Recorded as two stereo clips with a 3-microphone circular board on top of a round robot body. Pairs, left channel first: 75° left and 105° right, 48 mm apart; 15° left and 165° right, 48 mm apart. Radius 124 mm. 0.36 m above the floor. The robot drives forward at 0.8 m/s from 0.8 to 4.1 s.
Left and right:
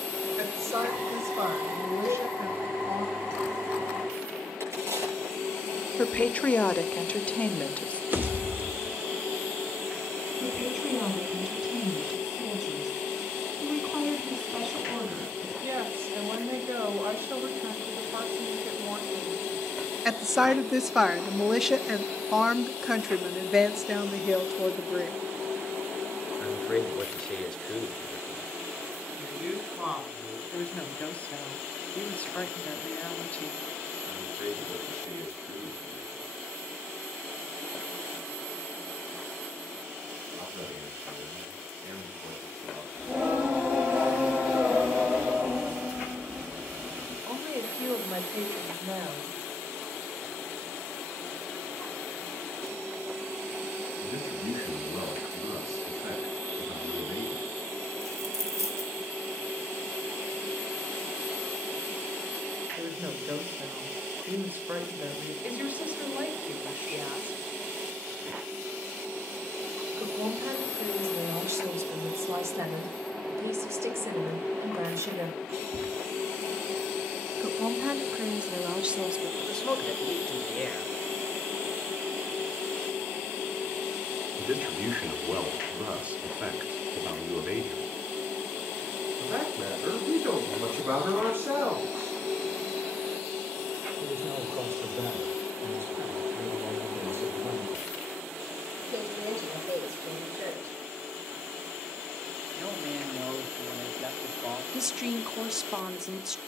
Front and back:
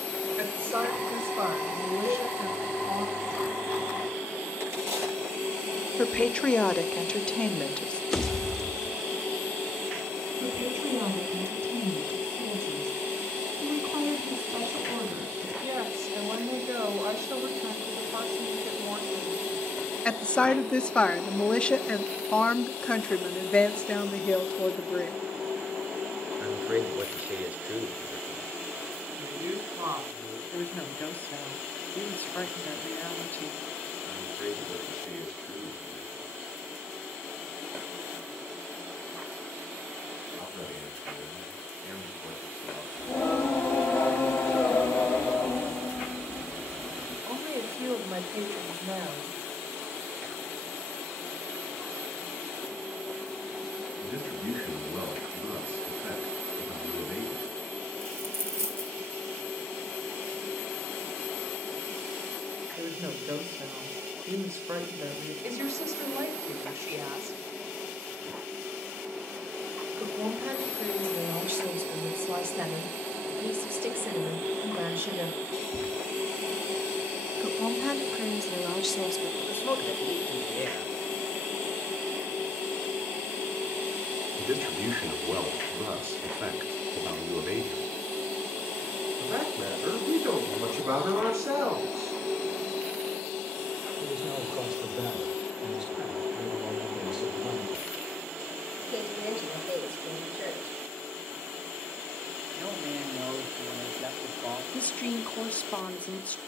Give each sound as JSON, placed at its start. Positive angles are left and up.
{"t": 0.4, "sound": "a woman speaking", "azimuth_deg": -115, "distance_m": 2.5}
{"t": 2.0, "sound": "a cowbell", "azimuth_deg": 175, "distance_m": 4.0}
{"t": 4.6, "sound": "a crack", "azimuth_deg": -135, "distance_m": 9.5}
{"t": 6.0, "sound": "a woman speaking", "azimuth_deg": 60, "distance_m": 0.9}
{"t": 8.1, "sound": "a pop", "azimuth_deg": -65, "distance_m": 2.0}
{"t": 10.4, "sound": "a woman speaking", "azimuth_deg": 175, "distance_m": 5.5}
{"t": 15.6, "sound": "a woman speaking", "azimuth_deg": -145, "distance_m": 2.5}
{"t": 20.1, "sound": "a woman speaking", "azimuth_deg": -30, "distance_m": 0.9}
{"t": 26.4, "sound": "a man speaking", "azimuth_deg": 150, "distance_m": 1.9}
{"t": 29.2, "sound": "a man speaking", "azimuth_deg": -175, "distance_m": 4.0}
{"t": 30.5, "sound": "a woman speaking", "azimuth_deg": 40, "distance_m": 1.3}
{"t": 34.1, "sound": "a man speaking", "azimuth_deg": -75, "distance_m": 8.5}
{"t": 40.4, "sound": "a man speaking", "azimuth_deg": -100, "distance_m": 7.0}
{"t": 43.0, "sound": "singing", "azimuth_deg": -45, "distance_m": 3.5}
{"t": 47.3, "sound": "a woman speaking", "azimuth_deg": -140, "distance_m": 2.0}
{"t": 54.0, "sound": "a man speaking", "azimuth_deg": -110, "distance_m": 5.5}
{"t": 58.0, "sound": "a dropped coin", "azimuth_deg": -125, "distance_m": 3.0}
{"t": 62.8, "sound": "a woman speaking", "azimuth_deg": -150, "distance_m": 1.7}
{"t": 65.4, "sound": "a woman speaking", "azimuth_deg": -165, "distance_m": 2.5}
{"t": 70.0, "sound": "a woman speaking", "azimuth_deg": -120, "distance_m": 3.0}
{"t": 75.7, "sound": "tapping", "azimuth_deg": -95, "distance_m": 5.0}
{"t": 77.4, "sound": "a woman speaking", "azimuth_deg": -70, "distance_m": 1.1}
{"t": 79.4, "sound": "a man speaking", "azimuth_deg": 5, "distance_m": 1.4}
{"t": 84.4, "sound": "a man speaking", "azimuth_deg": -160, "distance_m": 2.0}
{"t": 89.2, "sound": "a man speaking", "azimuth_deg": -150, "distance_m": 7.5}
{"t": 94.0, "sound": "a man speaking", "azimuth_deg": -90, "distance_m": 1.8}
{"t": 98.8, "sound": "a woman speaking", "azimuth_deg": -110, "distance_m": 9.0}
{"t": 102.5, "sound": "a man speaking", "azimuth_deg": -165, "distance_m": 1.2}
{"t": 104.7, "sound": "a woman speaking", "azimuth_deg": -30, "distance_m": 1.2}